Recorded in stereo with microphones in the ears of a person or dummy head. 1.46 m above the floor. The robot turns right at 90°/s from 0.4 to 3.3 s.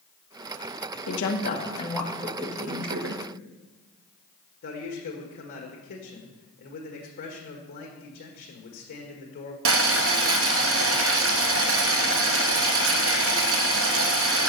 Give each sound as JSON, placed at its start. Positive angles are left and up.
{"t": 1.1, "sound": "a woman speaking", "azimuth_deg": 80, "distance_m": 1.7}
{"t": 4.6, "sound": "a man speaking", "side_deg": 75, "distance_m": 1.6}
{"t": 9.7, "sound": "boiling", "side_deg": -70, "distance_m": 1.2}